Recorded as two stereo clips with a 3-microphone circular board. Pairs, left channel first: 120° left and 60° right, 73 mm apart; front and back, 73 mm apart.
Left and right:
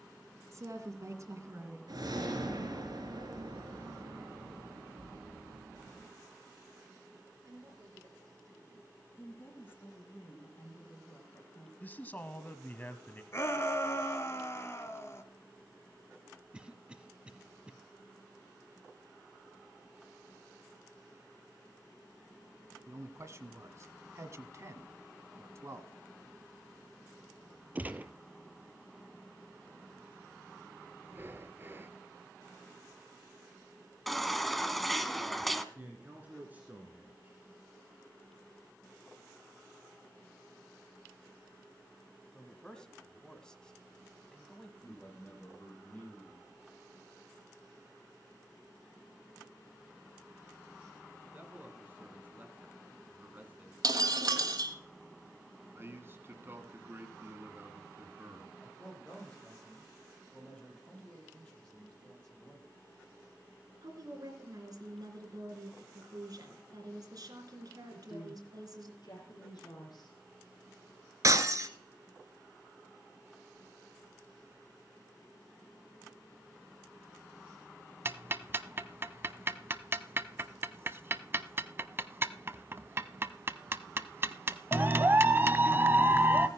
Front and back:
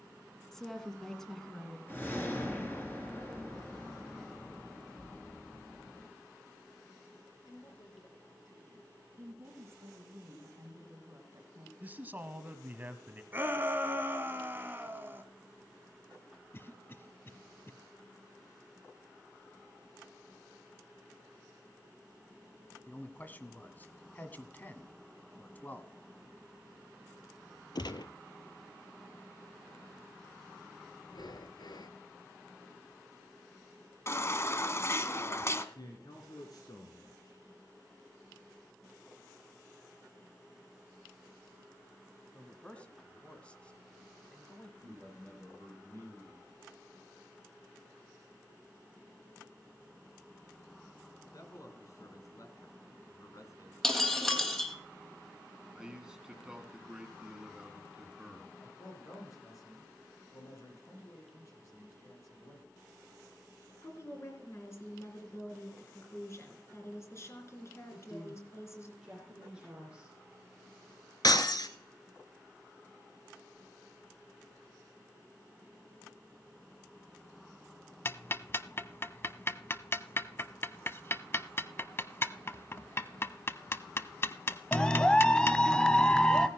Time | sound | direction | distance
0.5 | a woman speaking | 85° right | 1.8 m
1.9 | a whoosh | 65° right | 3 m
7.5 | a woman speaking | 20° right | 4 m
9.2 | a woman speaking | 160° left | 1.9 m
11.8 | a man speaking | 150° left | 1.0 m
13.3 | a shout | 135° left | 1.2 m
16.5 | a cough | 5° left | 1.1 m
22.9 | a man speaking | 55° right | 1.2 m
27.8 | a gunshot | 10° left | 0.8 m
31.1 | breathing | straight ahead | 0.6 m
34.1 | a baby crying | 30° left | 1.0 m
35.8 | a man speaking | 5° left | 2 m
42.3 | a man speaking | 50° left | 1.4 m
44.8 | a man speaking | 50° left | 8.5 m
51.3 | a man speaking | 5° right | 2.5 m
53.8 | breaking glass | 90° right | 1.6 m
55.8 | a man speaking | 105° right | 1.7 m
58.6 | a man speaking | 45° left | 7.5 m
63.8 | a woman speaking | 45° right | 3.5 m
67.9 | a woman speaking | 85° left | 4 m
71.2 | breaking glass | 20° right | 1.4 m
78.0 | ticking | 30° right | 0.6 m
84.7 | a clap | 65° right | 0.9 m